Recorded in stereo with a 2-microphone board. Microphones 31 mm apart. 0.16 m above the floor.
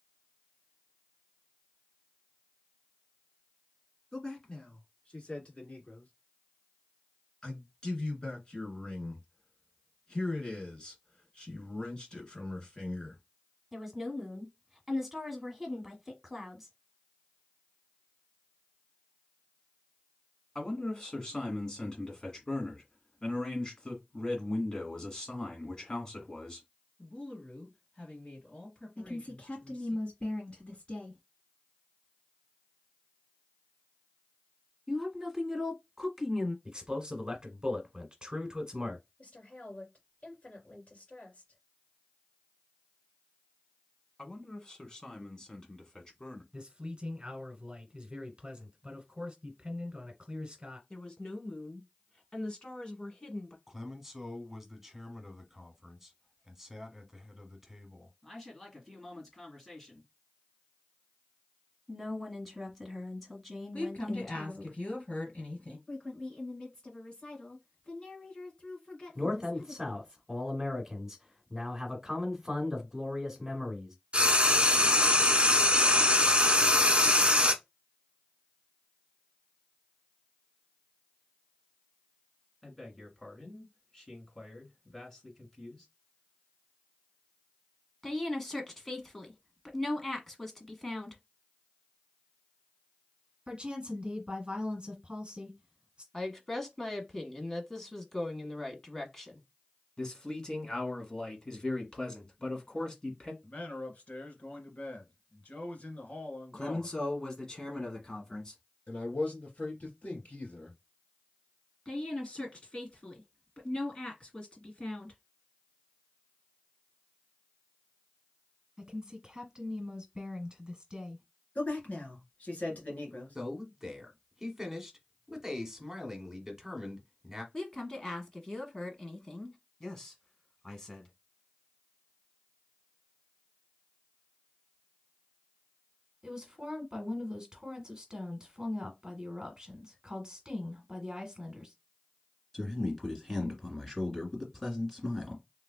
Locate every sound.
4.1 s a man speaking: 15° left (ahead or behind), 1.7 m; by 6.1 s 50° left (ahead or behind), 2.5 m
7.4 s a man speaking: 30° left (ahead or behind), 2 m
13.7 s a woman speaking: 10° right (ahead or behind), 1.2 m
20.6 s a man speaking: 25° left (ahead or behind), 1.9 m
27.0 s a woman speaking: 35° left (ahead or behind), 2.5 m
29.0 s a woman speaking: 35° left (ahead or behind), 2.5 m
34.9 s a woman speaking: centre (ahead or behind), 1.5 m
36.6 s a man speaking: 30° right (ahead or behind), 1.2 m
39.2 s a woman speaking: 55° left (ahead or behind), 2.5 m
44.2 s a man speaking: 20° left (ahead or behind), 1.1 m
46.5 s a man speaking: 35° right (ahead or behind), 1.2 m
50.9 s a woman speaking: 30° left (ahead or behind), 1.1 m
53.7 s a man speaking: 10° right (ahead or behind), 1.0 m
58.2 s a man speaking: 15° left (ahead or behind), 2 m
61.9 s a woman speaking: centre (ahead or behind), 1.2 m
63.7 s a woman speaking: 45° left (ahead or behind), 3 m
65.9 s a woman speaking: 40° left (ahead or behind), 1.9 m
69.2 s a man speaking: 15° right (ahead or behind), 1.6 m
74.1 s frying: 45° right (ahead or behind), 0.8 m
82.6 s a man speaking: 15° left (ahead or behind), 1.9 m
88.0 s a woman speaking: 10° left (ahead or behind), 1.2 m
93.5 s a woman speaking: 35° right (ahead or behind), 1.4 m
96.1 s a woman speaking: 10° left (ahead or behind), 1.1 m
100.0 s a man speaking: 25° left (ahead or behind), 1.5 m
103.4 s a man speaking: 55° left (ahead or behind), 2.0 m
106.5 s a man speaking: 25° left (ahead or behind), 1.2 m
108.9 s a man speaking: 60° left (ahead or behind), 2.5 m
111.8 s a woman speaking: 35° left (ahead or behind), 2.5 m
118.8 s a woman speaking: 30° right (ahead or behind), 1.5 m
121.5 s a man speaking: 55° left (ahead or behind), 2 m
123.3 s a man speaking: 20° right (ahead or behind), 1.1 m
127.5 s a woman speaking: 20° left (ahead or behind), 1.2 m
129.8 s a man speaking: 15° left (ahead or behind), 1.1 m
136.2 s a woman speaking: 30° right (ahead or behind), 1.5 m
142.5 s a man speaking: 5° left (ahead or behind), 1.9 m